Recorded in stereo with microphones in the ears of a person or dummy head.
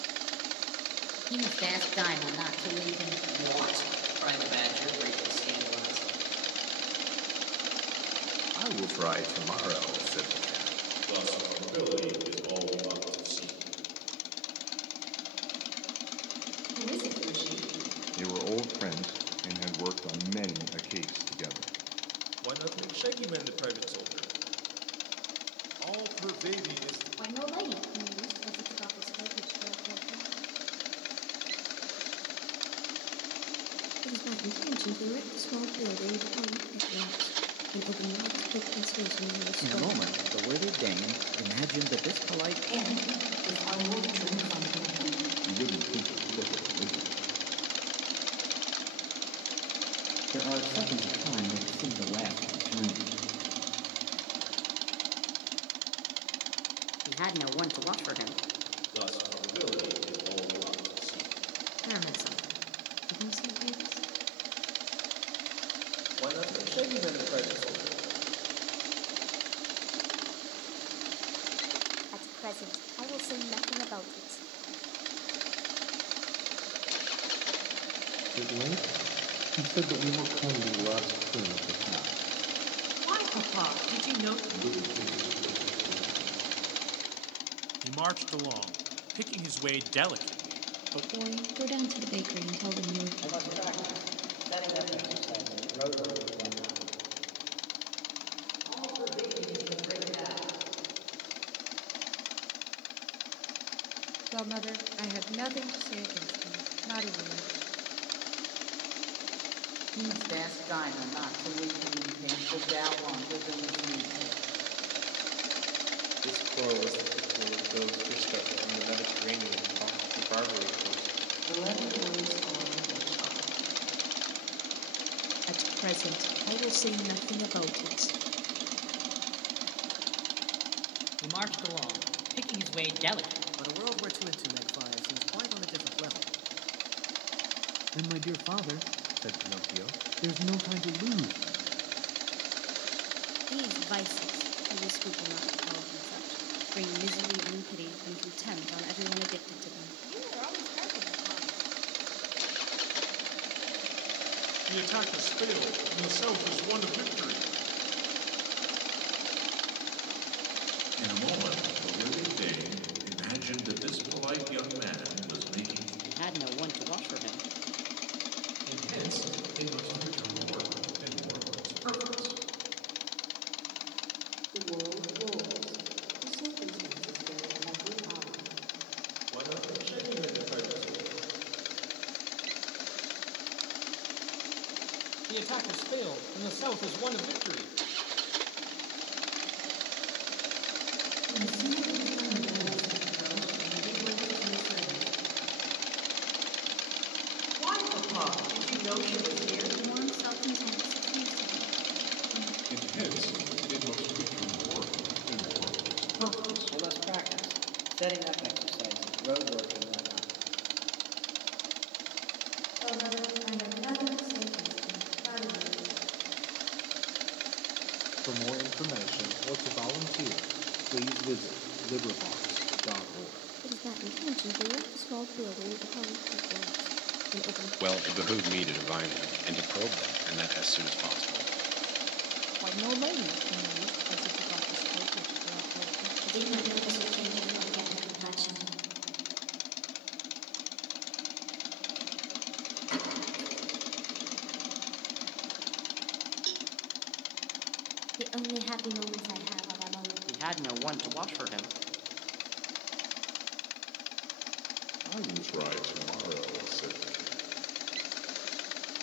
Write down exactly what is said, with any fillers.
He must ask Dinah not to leave him. What? Cried the Badger, greatly scandalized. I will try tomorrow, said the Cat. Thus, probability is all we ought to seek. Who is it, Lucy? They were old friends and had worked on many a case together. Why not make Shaggy Man the private soldier? All-pervading is... Why no lady? It is my intention to erect a small building upon it once, and open large pit and space in the In a moment, the worthy dame imagined that this polite end is our old dream come true. You wouldn't think it would, would you? There are seconds of time that seem to last eternity. He had no one to offer him. Thus, probability is all we want to see. Hermanson. Did you see this? Why not make Shaggy Man the private soldier? At present, I will say nothing about it. At length, he said that we were coming to the last turn of the path. Why, Papa? Did you know? He marched along, picking his way delicately. But boy, go down to the bakery and tell them you... I must practice. Setting up exercise in the road over one hour. All for baking is to break it out. Well, Mother, I have nothing to say against him. Not a word. He must ask Dinah not to leave him in painful doubt longer than we need to. This corps was the people of those fished up from the Mediterranean off the Barbary coast. The letter was on the top. At present, I will say nothing about it. He marched along, picking his way delicately. But a World War Two into Magpie seems quite on a different level. Then, my dear father, said Pinocchio, there's no time to lose. These vices, I will scruple not to call them such, bring misery and pity and contempt on everyone addicted to them. You are always perfect upon it. The attack has failed, and the South has won a victory. In a moment, the worthy dame imagined that this polite young man was making... He had no one to offer him. And hence, they must become more and more of its purpose. The world rolls. The circumstances go every hour. Why not make Shaggy Man the private soldier? The attack has failed, and the South has won a victory. Why, Papa? Did you know she was here? Warm self-content seems to be. And hence, it must become more and more of its purpose. We must practice. Setting up exercises, road work, and whatnot. Oh, Mother, I have nothing to say against him. Not a word. For more information or to volunteer, please visit LibriVox dot org. It is my intention to erect a small building upon it and open. Well, it behooved me to divine them and to probe them, and that as soon as possible. Why, no lady can use as if you got this coat which you are holding. I did not notice a change in my getting compassion. The only happy moments I have are alone. He had no one to watch for him. I will try tomorrow, said the King.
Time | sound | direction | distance
1.3 | a woman speaking | centre (ahead or behind) | 1.9 m
3.3 | a man speaking | 80° right | 4 m
8.6 | a man speaking | 5° right (ahead or behind) | 1.6 m
11.1 | a man speaking | 70° right (ahead or behind) | 7 m
16.8 | a woman speaking | 20° right (ahead or behind) | 4 m
18.2 | a man speaking | 15° left (ahead or behind) | 0.8 m
22.4 | a man speaking | 70° right (ahead or behind) | 1.4 m
25.8 | a man speaking | 70° right (ahead or behind) | 1.4 m
27.2 | a woman speaking | 25° left (ahead or behind) | 2 m
34.0 | a woman speaking | 55° left (ahead or behind) | 1.3 m
39.6 | a man speaking | 55° right (ahead or behind) | 0.7 m
42.7 | a woman speaking | centre (ahead or behind) | 4.5 m
45.5 | a man speaking | 25° left (ahead or behind) | 1.7 m
50.3 | a man speaking | 10° left (ahead or behind) | 1.9 m
57.1 | a woman speaking | 60° left (ahead or behind) | 1.1 m
58.9 | a man speaking | 65° left (ahead or behind) | 5 m
61.9 | a woman speaking | 80° left | 1.6 m
66.2 | a man speaking | 30° right (ahead or behind) | 2.5 m
72.1 | a woman speaking | 10° right (ahead or behind) | 0.9 m
78.4 | a man speaking | 20° right (ahead or behind) | 1.2 m
83.0 | a woman speaking | 85° right | 1.8 m
84.5 | a man speaking | 80° right | 5.5 m
87.8 | a man speaking | 80° right | 0.7 m
91.1 | a woman speaking | 40° right (ahead or behind) | 1.1 m
93.2 | a man speaking | 35° left (ahead or behind) | 6.5 m
98.6 | a man speaking | 60° left (ahead or behind) | 7 m
104.3 | a woman speaking | centre (ahead or behind) | 1.4 m
110.0 | a woman speaking | 15° right (ahead or behind) | 2.5 m
116.2 | a man speaking | 45° right (ahead or behind) | 2 m
121.5 | a woman speaking | 20° left (ahead or behind) | 3.5 m
125.5 | a woman speaking | 55° left (ahead or behind) | 0.9 m
131.2 | a man speaking | 5° left (ahead or behind) | 1.9 m
133.6 | a man speaking | 70° right (ahead or behind) | 1.0 m
137.9 | a man speaking | 55° right (ahead or behind) | 0.6 m
143.5 | a woman speaking | 55° right (ahead or behind) | 1.1 m
150.0 | a woman speaking | 35° right (ahead or behind) | 1.9 m
154.7 | a man speaking | 85° right | 2 m
161.0 | a man speaking | 80° right | 3.5 m
166.1 | a woman speaking | 45° left (ahead or behind) | 0.9 m
168.7 | a man speaking | 90° right | 9 m
174.5 | a woman speaking | 25° right (ahead or behind) | 4.5 m
179.3 | a man speaking | 80° right | 5 m
185.3 | a man speaking | 35° left (ahead or behind) | 1.2 m
191.3 | a woman speaking | 90° left | 6.5 m
197.5 | a woman speaking | 5° left (ahead or behind) | 6 m
199.7 | a woman speaking | 80° left | 2.5 m
202.7 | a man speaking | 40° left (ahead or behind) | 4.5 m
206.7 | a man speaking | 35° right (ahead or behind) | 2.5 m
212.8 | a woman speaking | 25° left (ahead or behind) | 9.5 m
218.3 | a man speaking | 15° left (ahead or behind) | 1.0 m
223.6 | a woman speaking | 15° right (ahead or behind) | 0.9 m
227.8 | a man speaking | centre (ahead or behind) | 0.5 m
232.6 | a woman speaking | 30° right (ahead or behind) | 0.6 m
236.2 | a woman speaking | 65° right (ahead or behind) | 3.5 m
242.9 | a pop | 45° left (ahead or behind) | 8.5 m
246.5 | a cowbell | 65° right (ahead or behind) | 0.6 m
248.2 | a woman speaking | 5° left (ahead or behind) | 2 m
250.3 | a woman speaking | 5° left (ahead or behind) | 1.4 m
255.0 | a man speaking | 40° left (ahead or behind) | 2.0 m